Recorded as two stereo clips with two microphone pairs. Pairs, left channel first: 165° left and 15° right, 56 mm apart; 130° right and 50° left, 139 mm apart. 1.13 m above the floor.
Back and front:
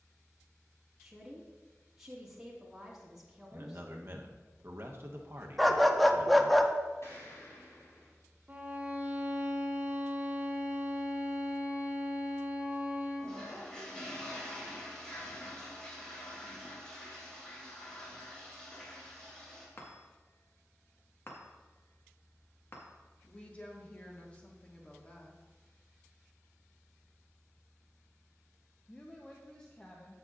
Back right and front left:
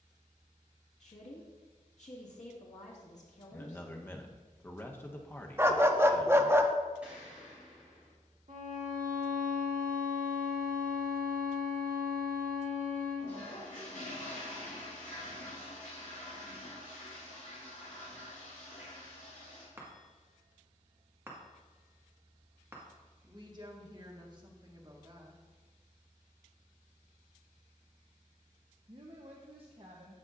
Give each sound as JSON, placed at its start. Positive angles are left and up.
{"t": 1.0, "sound": "a woman speaking", "azimuth_deg": -100, "distance_m": 1.9}
{"t": 3.5, "sound": "a man speaking", "azimuth_deg": -60, "distance_m": 0.9}
{"t": 5.6, "sound": "a dog barking", "azimuth_deg": 95, "distance_m": 0.5}
{"t": 7.0, "sound": "an explosion", "azimuth_deg": 130, "distance_m": 3.5}
{"t": 8.5, "sound": "a violin", "azimuth_deg": 50, "distance_m": 1.6}
{"t": 13.2, "sound": "a toilet flushing", "azimuth_deg": -120, "distance_m": 3.0}
{"t": 19.8, "sound": "a chime", "azimuth_deg": 120, "distance_m": 1.6}
{"t": 23.2, "sound": "a woman speaking", "azimuth_deg": 105, "distance_m": 1.5}
{"t": 28.9, "sound": "a woman speaking", "azimuth_deg": 95, "distance_m": 0.9}